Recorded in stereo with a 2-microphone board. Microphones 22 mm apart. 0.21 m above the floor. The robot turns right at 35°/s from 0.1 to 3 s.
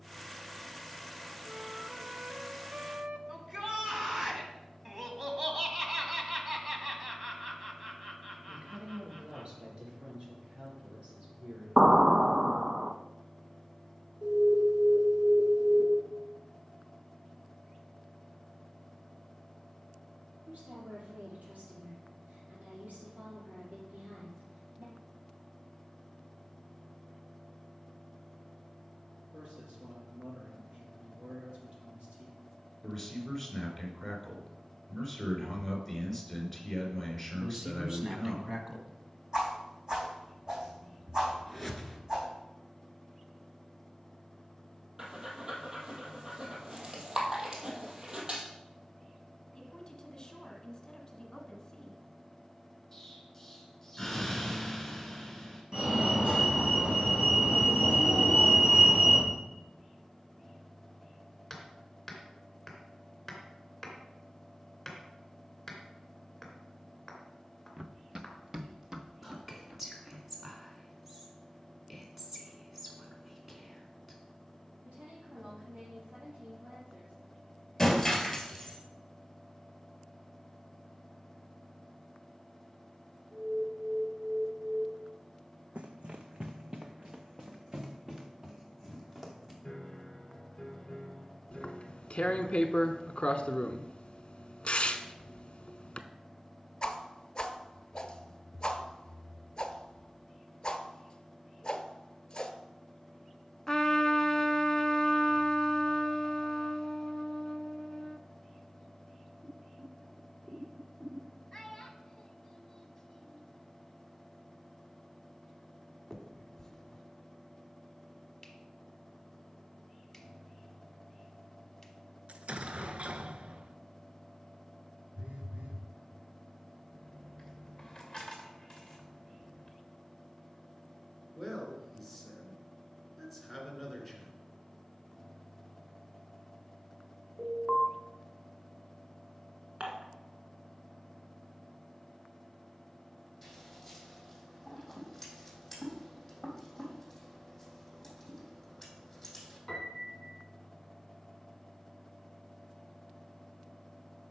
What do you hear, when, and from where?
1.4 s a flute: 155° right, 0.7 m; by 3.2 s 100° right, 0.7 m
3.3 s a shout: 20° right (ahead or behind), 2.5 m
4.8 s laughter: 15° right (ahead or behind), 1.3 m
8.5 s a woman speaking: 40° right (ahead or behind), 4 m
11.8 s an explosion: 25° right (ahead or behind), 0.6 m
14.2 s an alarm: 45° right (ahead or behind), 2 m
20.5 s a woman speaking: 80° right, 5 m
29.3 s a man speaking: 50° right (ahead or behind), 4.5 m
32.8 s a man speaking: centre (ahead or behind), 2.5 m
37.4 s a man speaking: 25° right (ahead or behind), 1.4 m
39.3 s a whoosh: 30° right (ahead or behind), 4 m
41.5 s a whoosh: centre (ahead or behind), 1.4 m
45.0 s breathing: 35° right (ahead or behind), 2 m
49.5 s a woman speaking: 30° left (ahead or behind), 1.5 m
52.9 s an explosion: 15° left (ahead or behind), 3 m
55.7 s a fire alarm: 45° right (ahead or behind), 3.5 m
61.5 s hammering: centre (ahead or behind), 2.5 m
67.8 s running footsteps: 20° right (ahead or behind), 0.7 m
69.2 s whispering: 15° right (ahead or behind), 2.5 m
74.8 s a woman speaking: 60° right (ahead or behind), 4.5 m
77.8 s breaking glass: 10° left (ahead or behind), 2.5 m
83.3 s an alarm: 20° right (ahead or behind), 3.5 m
85.8 s running footsteps: 55° right (ahead or behind), 0.7 m; by 89.5 s 10° right (ahead or behind), 2.5 m
89.6 s a piano: 20° left (ahead or behind), 1.1 m
91.5 s tearing paper: 60° left (ahead or behind), 0.6 m
96.8 s a whoosh: 40° left (ahead or behind), 0.8 m
103.7 s a trumpet: 25° left (ahead or behind), 0.5 m
109.4 s boiling: 5° right (ahead or behind), 2.5 m
111.5 s a child speaking: 15° left (ahead or behind), 0.6 m
116.1 s a finger snap: 15° left (ahead or behind), 1.1 m
122.3 s an explosion: 70° right (ahead or behind), 0.5 m
125.2 s a phone buzzing: 65° right (ahead or behind), 1.5 m
126.9 s a dropped coin: 10° left (ahead or behind), 1.7 m
131.3 s a man speaking: 5° right (ahead or behind), 3 m
137.4 s an alarm: 10° left (ahead or behind), 1.5 m
139.8 s dishes clattering: 55° right (ahead or behind), 1.5 m
143.4 s scissors: centre (ahead or behind), 3.5 m
149.7 s a piano: 15° left (ahead or behind), 2.5 m